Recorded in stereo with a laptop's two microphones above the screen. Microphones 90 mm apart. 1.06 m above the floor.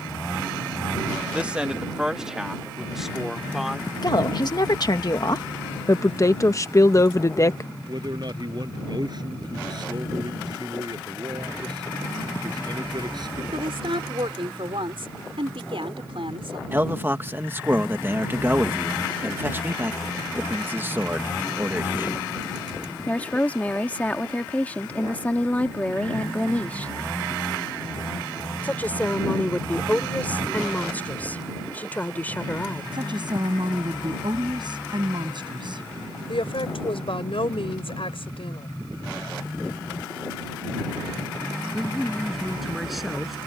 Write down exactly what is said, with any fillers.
This ended the first half with a score of five. Gallo, he's never turned you off. A potato spilled over the deck. Whether or not he won promotion through the slow-moving tool at the War Office, his energetic skin. He stopped working for once and began to plan the second. Tell the fox and the squirrel that they are to go with you, and fetch me back the prince's sword, ordered he. Nurse Rosemary sat with her patient in the sunny library at Glenish. Such a ceremony would be odious and monstrous. She tried to shut her eyes. Such a ceremony would be odious and monstrous. The effect was by no means accidental. Will you leave me to myself?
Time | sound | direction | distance
1.3 | a woman speaking | 15° right (ahead or behind) | ?
4.0 | a woman speaking | 50° left (ahead or behind) | ?
5.9 | a woman speaking | 35° left (ahead or behind) | ?
7.9 | a man speaking | 50° right (ahead or behind) | ?
13.5 | a woman speaking | 85° right | ?
16.7 | a man speaking | 25° right (ahead or behind) | ?
23.1 | a woman speaking | 15° left (ahead or behind) | ?
28.6 | a woman speaking | 20° left (ahead or behind) | ?
32.9 | a woman speaking | 55° right (ahead or behind) | ?
36.3 | a woman speaking | 85° left | ?
41.7 | a man speaking | centre (ahead or behind) | ?